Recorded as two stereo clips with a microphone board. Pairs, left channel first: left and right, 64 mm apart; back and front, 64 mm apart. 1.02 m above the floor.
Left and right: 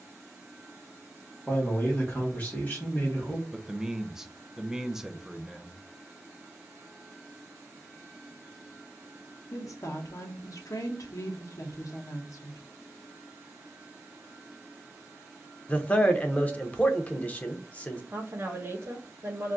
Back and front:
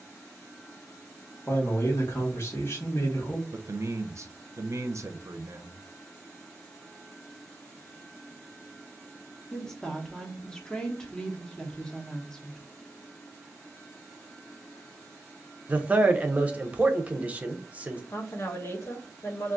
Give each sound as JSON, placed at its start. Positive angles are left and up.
{"t": 1.5, "sound": "a man speaking", "azimuth_deg": 145, "distance_m": 1.3}
{"t": 3.5, "sound": "a man speaking", "azimuth_deg": -10, "distance_m": 0.5}
{"t": 9.5, "sound": "a woman speaking", "azimuth_deg": 100, "distance_m": 0.9}
{"t": 15.7, "sound": "a man speaking", "azimuth_deg": 50, "distance_m": 0.6}
{"t": 18.1, "sound": "a woman speaking", "azimuth_deg": -135, "distance_m": 1.0}